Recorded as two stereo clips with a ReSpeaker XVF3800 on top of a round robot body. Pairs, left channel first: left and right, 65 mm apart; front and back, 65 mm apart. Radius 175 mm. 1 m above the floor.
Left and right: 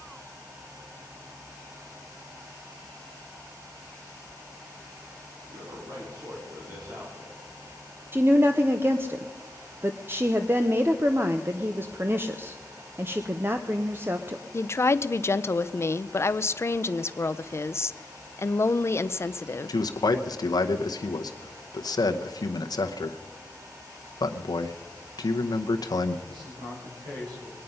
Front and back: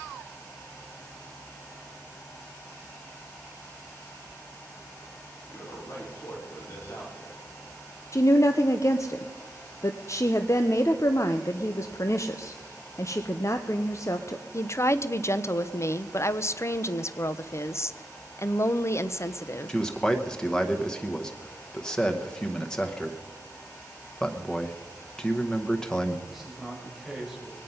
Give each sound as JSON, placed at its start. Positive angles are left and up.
{"t": 5.5, "sound": "a man speaking", "azimuth_deg": -55, "distance_m": 3.5}
{"t": 8.1, "sound": "a woman speaking", "azimuth_deg": -40, "distance_m": 0.9}
{"t": 14.5, "sound": "a woman speaking", "azimuth_deg": 40, "distance_m": 0.7}
{"t": 19.7, "sound": "a man speaking", "azimuth_deg": 80, "distance_m": 0.9}
{"t": 26.3, "sound": "a man speaking", "azimuth_deg": -95, "distance_m": 5.0}